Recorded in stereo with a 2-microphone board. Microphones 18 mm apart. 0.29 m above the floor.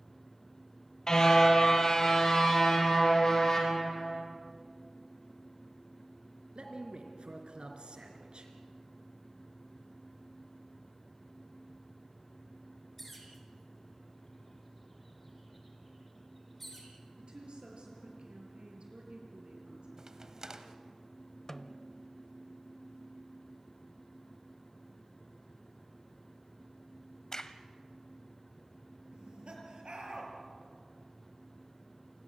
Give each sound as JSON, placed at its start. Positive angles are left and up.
{"t": 1.1, "sound": "a car horn", "side_deg": 35, "distance_m": 3.5}
{"t": 6.5, "sound": "a man speaking", "side_deg": -70, "distance_m": 3.5}
{"t": 13.0, "sound": "a bird", "side_deg": 5, "distance_m": 4.5}
{"t": 17.2, "sound": "a woman speaking", "side_deg": -70, "distance_m": 6.5}
{"t": 20.0, "sound": "a crack", "side_deg": -35, "distance_m": 1.5}
{"t": 21.5, "sound": "a snare drum", "side_deg": 20, "distance_m": 0.7}
{"t": 27.3, "sound": "a crack", "side_deg": 35, "distance_m": 1.1}
{"t": 29.1, "sound": "laughter", "side_deg": -70, "distance_m": 7.0}